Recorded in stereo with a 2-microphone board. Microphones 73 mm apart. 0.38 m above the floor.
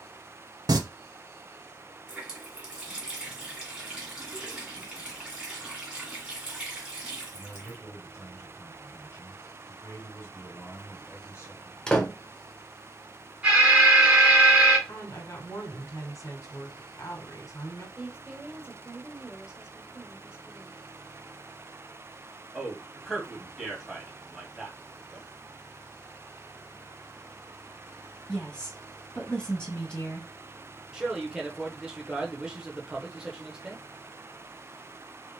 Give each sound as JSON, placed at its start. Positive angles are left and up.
{"t": 0.7, "sound": "singing", "side_deg": -65, "distance_m": 0.6}
{"t": 2.1, "sound": "a running tap", "side_deg": -10, "distance_m": 2.0}
{"t": 7.3, "sound": "a man speaking", "side_deg": 40, "distance_m": 2.5}
{"t": 11.9, "sound": "a door slam", "side_deg": 10, "distance_m": 0.9}
{"t": 13.4, "sound": "an alarm", "side_deg": -15, "distance_m": 2.5}
{"t": 14.9, "sound": "a woman speaking", "side_deg": 45, "distance_m": 2.5}
{"t": 18.0, "sound": "a woman speaking", "side_deg": -10, "distance_m": 1.0}
{"t": 22.5, "sound": "a man speaking", "side_deg": -5, "distance_m": 1.8}
{"t": 28.3, "sound": "a woman speaking", "side_deg": 15, "distance_m": 2.0}
{"t": 30.9, "sound": "a man speaking", "side_deg": -10, "distance_m": 1.0}